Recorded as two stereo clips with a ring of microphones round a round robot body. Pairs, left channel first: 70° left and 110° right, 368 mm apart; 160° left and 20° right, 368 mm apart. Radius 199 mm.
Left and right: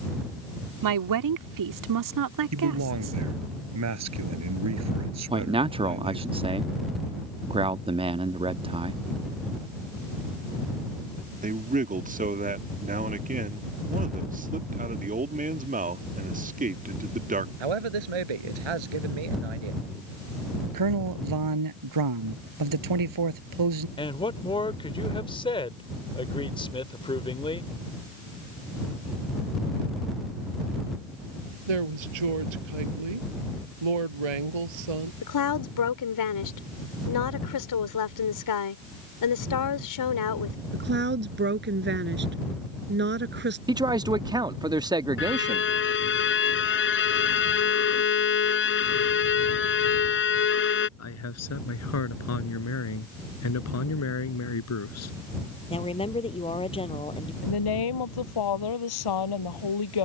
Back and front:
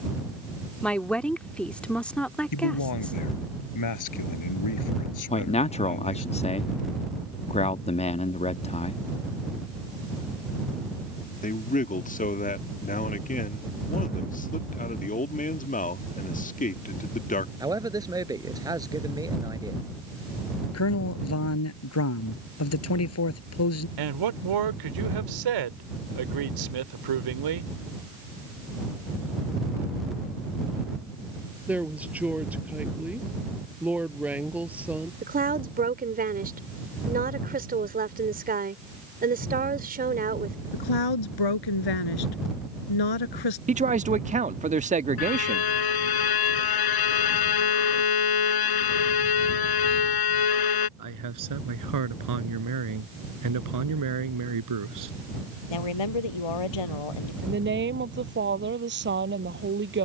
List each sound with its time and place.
0.8 s a woman speaking: 115° right
2.5 s a man speaking: 160° right
5.3 s a man speaking: 160° right
11.4 s a man speaking: 155° right
17.6 s a man speaking: 105° right
20.7 s a man speaking: 150° right
24.0 s a man speaking: 10° right
31.7 s a woman speaking: 110° right
35.2 s a woman speaking: 40° left
40.7 s a woman speaking: 175° right
43.7 s a man speaking: 50° right
45.2 s a violin: 130° left
51.0 s a man speaking: 15° left
55.7 s a woman speaking: 145° left
57.4 s a woman speaking: 40° left